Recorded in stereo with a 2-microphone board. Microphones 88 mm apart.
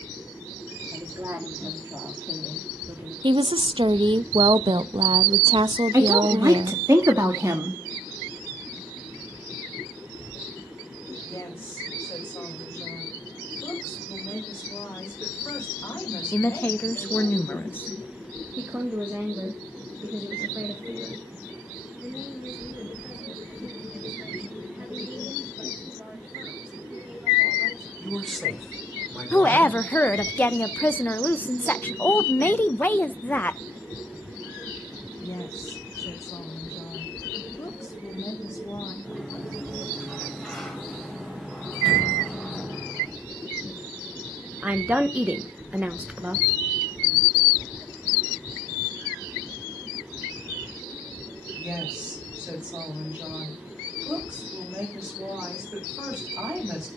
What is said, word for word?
I was glad he took Charles Taylor. He was a sturdy, well-built lad with tasseled yellow hair. I don't like to think about him. Yes, said Saint-Jean. Books will make us wise, but first I must... Imitators were numerous. He clung to his anger because he was afraid of fear. You are safe. Who ever heard of getting a prisoner loose in such an old matey way as that? Yes, said Solomon John. Books will make us wise. I'm done eating, announced Fluff. Yes, said Solomon John. Books will make us wise, but first I must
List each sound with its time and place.
0.9 s a woman speaking: 35° right (ahead or behind), 2.5 m
3.2 s a woman speaking: 70° right (ahead or behind), 0.7 m
5.9 s a woman speaking: 35° right (ahead or behind), 1.2 m
11.2 s a woman speaking: 25° left (ahead or behind), 4 m
16.3 s a woman speaking: 25° left (ahead or behind), 1.0 m
18.6 s a woman speaking: 20° right (ahead or behind), 1.9 m
22.0 s a woman speaking: 10° right (ahead or behind), 4.5 m
28.0 s a man speaking: 5° left (ahead or behind), 3.5 m
29.3 s a woman speaking: 20° left (ahead or behind), 0.6 m
35.2 s a woman speaking: 40° left (ahead or behind), 1.1 m
39.0 s a sliding door: centre (ahead or behind), 7.5 m
44.6 s a woman speaking: 15° right (ahead or behind), 0.8 m
51.6 s a woman speaking: 15° right (ahead or behind), 4.5 m